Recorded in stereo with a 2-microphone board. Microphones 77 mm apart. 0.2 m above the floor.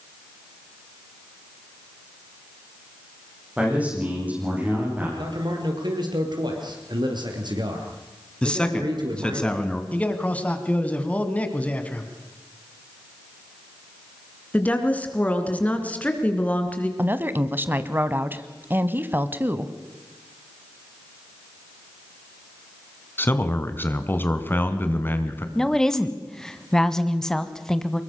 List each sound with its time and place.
3.6 s a man speaking: 20° right (ahead or behind), 9.5 m
5.2 s a man speaking: 70° right (ahead or behind), 4.5 m
8.4 s a man speaking: 15° left (ahead or behind), 2 m
9.9 s a man speaking: 20° left (ahead or behind), 2 m
14.5 s a woman speaking: 20° left (ahead or behind), 2.5 m
17.0 s a woman speaking: 25° right (ahead or behind), 1.1 m
23.2 s a man speaking: 25° left (ahead or behind), 1.9 m
25.6 s a woman speaking: 5° left (ahead or behind), 1.2 m